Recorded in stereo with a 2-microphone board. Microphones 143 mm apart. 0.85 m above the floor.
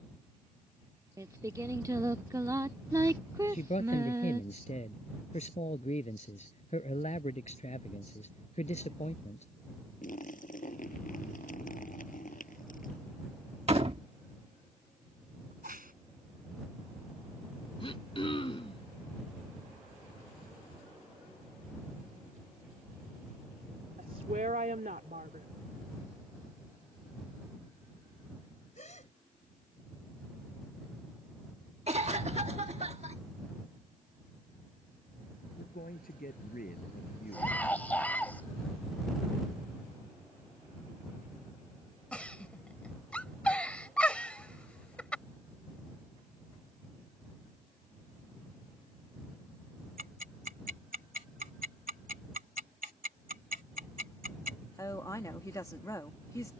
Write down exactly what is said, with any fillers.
It's beginning to look a lot like Christmas. She brought them to him instead. Her small grievances, her elaborate extravagances, her disappointment. I swear I am not, Barbara. We're going to get rid of you. Oh, I know, he doesn't row. He's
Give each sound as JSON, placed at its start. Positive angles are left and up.
{"t": 1.2, "sound": "singing", "side_deg": -20}
{"t": 3.5, "sound": "a man speaking", "side_deg": 50}
{"t": 10.0, "sound": "a splash", "side_deg": 70}
{"t": 13.7, "sound": "a door slam", "side_deg": -45}
{"t": 15.5, "sound": "a crack", "side_deg": -85}
{"t": 17.8, "sound": "throat clearing", "side_deg": 35}
{"t": 24.0, "sound": "a woman speaking", "side_deg": -75}
{"t": 28.8, "sound": "a gasp", "side_deg": 55}
{"t": 31.9, "sound": "a cough", "side_deg": -50}
{"t": 35.6, "sound": "a man speaking", "side_deg": 85}
{"t": 37.3, "sound": "a scream", "side_deg": 10}
{"t": 42.1, "sound": "a giggle", "side_deg": 10}
{"t": 50.0, "sound": "ticking", "side_deg": -75}
{"t": 54.8, "sound": "a woman speaking", "side_deg": 25}